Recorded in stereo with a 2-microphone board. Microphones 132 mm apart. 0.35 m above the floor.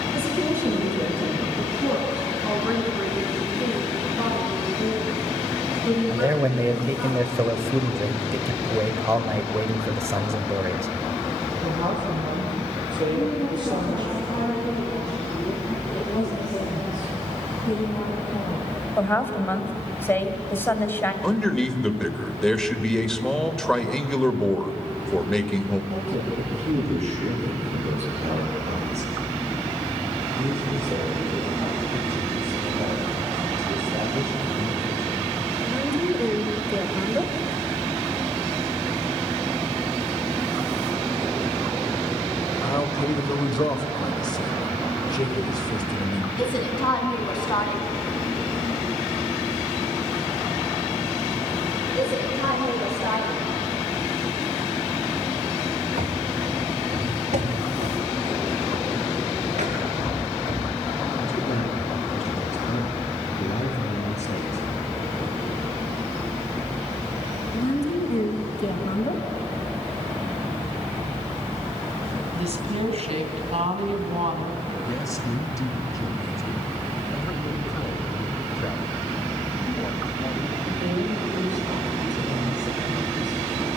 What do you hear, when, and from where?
0.1 s a woman speaking: 20° right (ahead or behind), 8 m; by 1.5 s 15° right (ahead or behind), 7 m
1.6 s a woman speaking: 10° right (ahead or behind), 4.5 m
6.1 s a man speaking: 25° right (ahead or behind), 1.1 m
11.6 s a woman speaking: 40° right (ahead or behind), 7 m
13.1 s a woman speaking: 35° left (ahead or behind), 7.5 m
15.9 s a woman speaking: 30° left (ahead or behind), 3 m
19.0 s a woman speaking: 25° left (ahead or behind), 2.0 m
21.2 s a man speaking: 5° left (ahead or behind), 1.3 m
25.9 s a man speaking: 65° right (ahead or behind), 8.5 m
30.4 s a man speaking: 20° right (ahead or behind), 8 m
35.6 s a woman speaking: 5° right (ahead or behind), 1.3 m
42.6 s a man speaking: 35° left (ahead or behind), 1.7 m
46.4 s a woman speaking: 35° left (ahead or behind), 3.5 m
52.0 s a woman speaking: 20° right (ahead or behind), 6 m
56.0 s running footsteps: 80° right, 2 m; by 61.1 s 70° right (ahead or behind), 9.5 m
61.2 s a man speaking: 65° left (ahead or behind), 2.5 m
67.5 s a woman speaking: 65° left (ahead or behind), 2.5 m
72.3 s a woman speaking: 60° right (ahead or behind), 3 m
74.8 s a man speaking: 25° left (ahead or behind), 2 m
80.7 s a woman speaking: 75° right (ahead or behind), 9 m